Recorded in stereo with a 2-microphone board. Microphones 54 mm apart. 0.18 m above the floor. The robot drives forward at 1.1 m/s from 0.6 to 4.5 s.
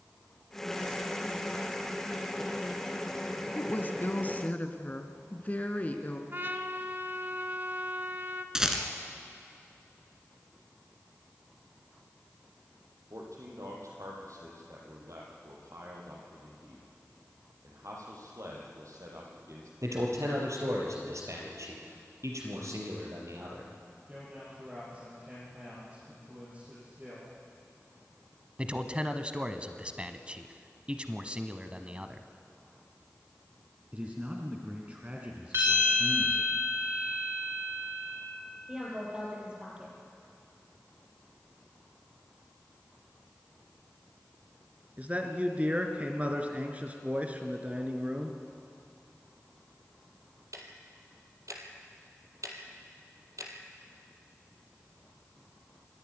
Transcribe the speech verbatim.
It was ill said of her, very ill. Fourteen dogs' carcasses that were left were piled up in a heap, and Hassel's sledge was set up against the They told ten other stories of this family chief, each more singular than the other. Joe mounts a route some ten pounds, and Flynn stood still. They told ten other stories of this bandit chief, each more singular than the other. It is not in the great tragedies of life only. The uncle felt in his pocket. Is that you, dear? Came Mother's anxious voice from the dining room.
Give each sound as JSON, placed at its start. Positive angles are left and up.
{"t": 3.5, "sound": "a woman speaking", "side_deg": 40, "distance_m": 1.3}
{"t": 6.3, "sound": "a trumpet", "side_deg": -40, "distance_m": 1.1}
{"t": 8.6, "sound": "a rattle", "side_deg": -10, "distance_m": 1.8}
{"t": 13.1, "sound": "a man speaking", "side_deg": -80, "distance_m": 5.0}
{"t": 19.8, "sound": "a man speaking", "side_deg": -70, "distance_m": 4.5}
{"t": 24.1, "sound": "a man speaking", "side_deg": -30, "distance_m": 5.0}
{"t": 28.6, "sound": "a man speaking", "side_deg": -20, "distance_m": 1.0}
{"t": 33.9, "sound": "a man speaking", "side_deg": -25, "distance_m": 1.8}
{"t": 35.5, "sound": "a bell", "side_deg": -55, "distance_m": 6.0}
{"t": 38.7, "sound": "a woman speaking", "side_deg": -20, "distance_m": 5.5}
{"t": 45.0, "sound": "a man speaking", "side_deg": -25, "distance_m": 2.0}
{"t": 50.5, "sound": "ticking", "side_deg": -80, "distance_m": 1.9}